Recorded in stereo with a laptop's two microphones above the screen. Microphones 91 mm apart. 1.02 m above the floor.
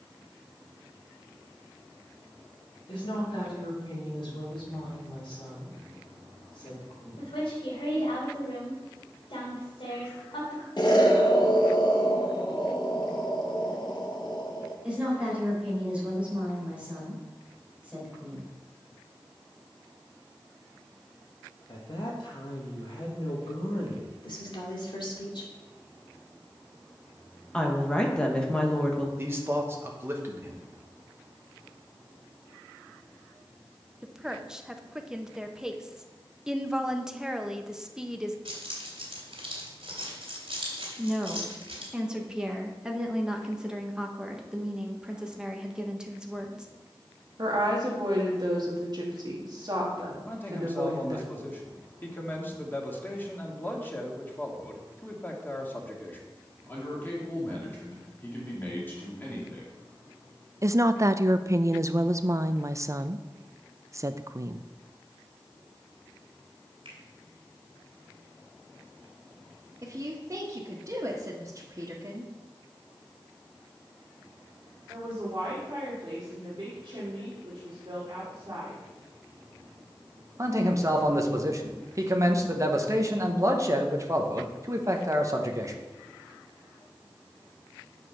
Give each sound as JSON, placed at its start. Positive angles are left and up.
{"t": 2.9, "sound": "a woman speaking", "side_deg": 60, "distance_m": 3.5}
{"t": 7.2, "sound": "a woman speaking", "side_deg": 70, "distance_m": 3.0}
{"t": 10.8, "sound": "an explosion", "side_deg": 50, "distance_m": 1.2}
{"t": 14.8, "sound": "a woman speaking", "side_deg": -15, "distance_m": 3.5}
{"t": 21.7, "sound": "a man speaking", "side_deg": 65, "distance_m": 1.6}
{"t": 24.2, "sound": "a woman speaking", "side_deg": 60, "distance_m": 2.0}
{"t": 27.5, "sound": "a woman speaking", "side_deg": 10, "distance_m": 1.0}
{"t": 29.2, "sound": "a man speaking", "side_deg": -25, "distance_m": 1.2}
{"t": 34.0, "sound": "a woman speaking", "side_deg": -5, "distance_m": 1.1}
{"t": 38.5, "sound": "keys jangling", "side_deg": -80, "distance_m": 2.5}
{"t": 41.0, "sound": "a woman speaking", "side_deg": -10, "distance_m": 1.0}
{"t": 47.4, "sound": "a woman speaking", "side_deg": -50, "distance_m": 2.0}
{"t": 50.3, "sound": "a man speaking", "side_deg": 25, "distance_m": 2.0}
{"t": 56.7, "sound": "a man speaking", "side_deg": 20, "distance_m": 2.5}
{"t": 60.6, "sound": "a woman speaking", "side_deg": -35, "distance_m": 0.5}
{"t": 66.8, "sound": "a finger snap", "side_deg": -80, "distance_m": 2.5}
{"t": 69.8, "sound": "a woman speaking", "side_deg": -35, "distance_m": 1.5}
{"t": 74.9, "sound": "a woman speaking", "side_deg": -45, "distance_m": 3.0}
{"t": 80.4, "sound": "a man speaking", "side_deg": -35, "distance_m": 1.0}